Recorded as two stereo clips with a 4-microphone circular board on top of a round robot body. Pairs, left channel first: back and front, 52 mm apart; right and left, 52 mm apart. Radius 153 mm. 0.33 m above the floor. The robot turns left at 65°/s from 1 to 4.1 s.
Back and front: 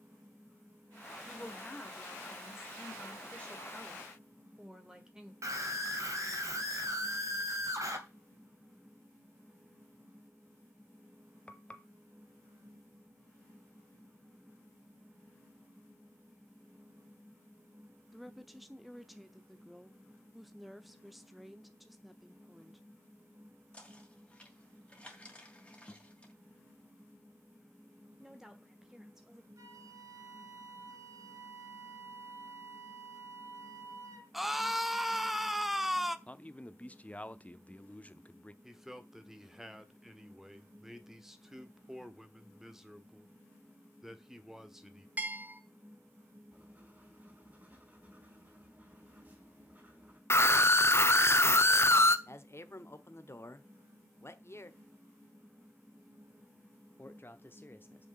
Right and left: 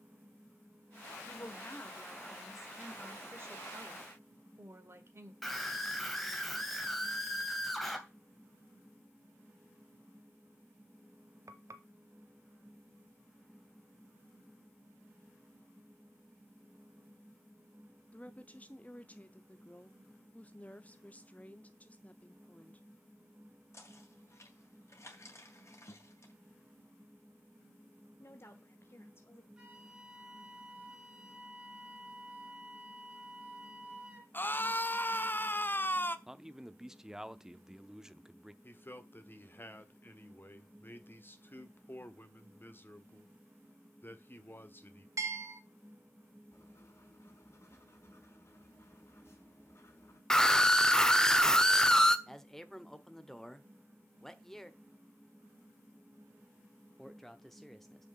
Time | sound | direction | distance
1.2 | a woman speaking | 100° right | 1.7 m
5.4 | a scream | 5° right | 3 m
11.5 | frying | 110° left | 1.0 m
18.1 | a woman speaking | 85° right | 0.9 m
23.7 | knocking | 110° right | 2.5 m
25.9 | a guitar | 100° right | 1.5 m
28.2 | a woman speaking | 80° right | 1.3 m
29.6 | a flute | 15° left | 3 m
34.3 | a scream | 85° right | 1.3 m
36.3 | a man speaking | 160° left | 0.9 m
38.6 | a man speaking | 80° right | 1.8 m
45.2 | a bell | 60° left | 0.7 m
46.5 | writing | 55° right | 4 m
50.3 | a scream | 165° right | 1.6 m
52.3 | a man speaking | 170° right | 1.4 m
57.0 | a man speaking | 175° right | 1.0 m